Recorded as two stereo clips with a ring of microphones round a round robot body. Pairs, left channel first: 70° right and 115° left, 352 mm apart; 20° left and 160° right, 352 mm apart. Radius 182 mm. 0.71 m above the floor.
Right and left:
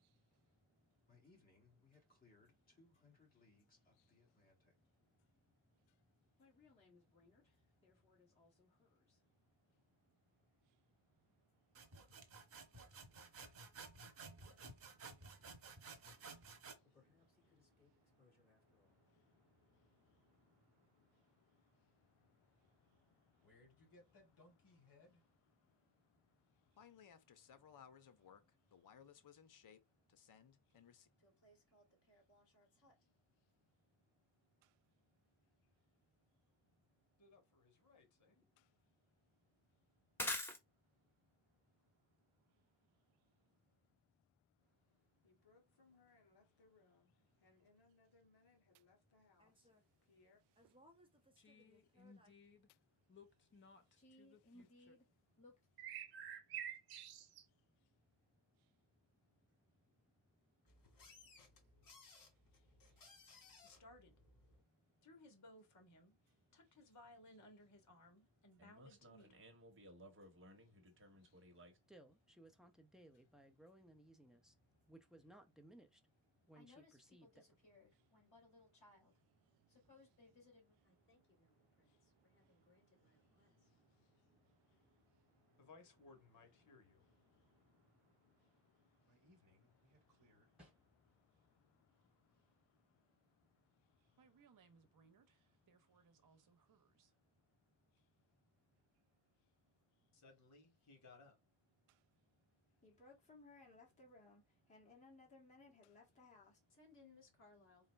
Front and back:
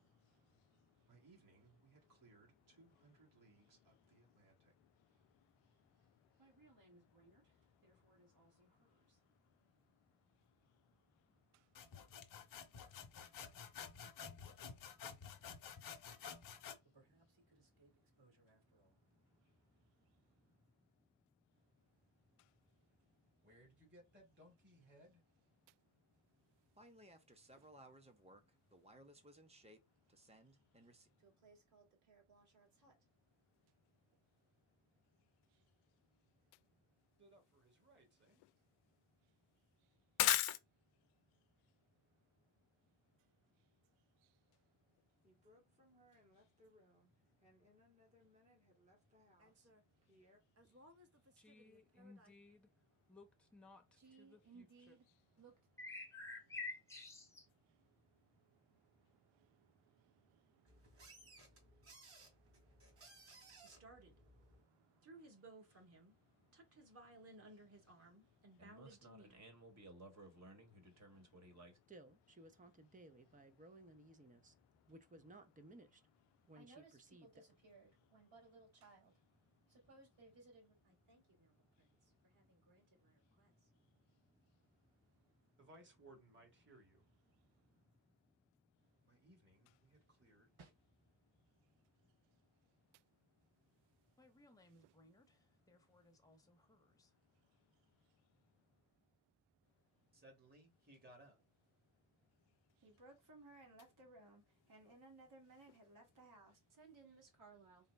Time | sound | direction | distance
1.1 | a man speaking | 130° right | 1.7 m
6.4 | a woman speaking | 140° right | 1.6 m
11.8 | sawing | 60° left | 0.8 m
16.8 | a man speaking | 130° right | 1.9 m
23.4 | a man speaking | 95° right | 3 m
26.8 | a man speaking | 85° right | 0.8 m
31.2 | a woman speaking | 115° right | 2.5 m
37.2 | a man speaking | 100° right | 1.5 m
40.2 | breaking glass | 15° left | 0.6 m
45.2 | a woman speaking | 85° right | 1.8 m
49.4 | a woman speaking | straight behind | 1.1 m
51.4 | a woman speaking | 60° right | 0.9 m
54.0 | a woman speaking | 135° right | 0.9 m
55.8 | a bird | 105° left | 0.7 m
60.6 | a squeak | 105° right | 2.5 m
63.6 | a woman speaking | 105° right | 1.4 m
68.6 | a man speaking | 165° left | 1.3 m
71.9 | a woman speaking | 160° right | 0.5 m
76.5 | a woman speaking | 110° right | 2.5 m
80.8 | a woman speaking | 125° right | 2.5 m
85.6 | a man speaking | 100° right | 1.4 m
89.1 | a man speaking | 145° left | 1.2 m
90.6 | a whoosh | 160° right | 1.4 m
94.2 | a woman speaking | 100° left | 0.9 m
100.1 | a man speaking | 100° right | 1.6 m
102.8 | a woman speaking | 135° right | 1.7 m
106.7 | a woman speaking | 125° right | 1.9 m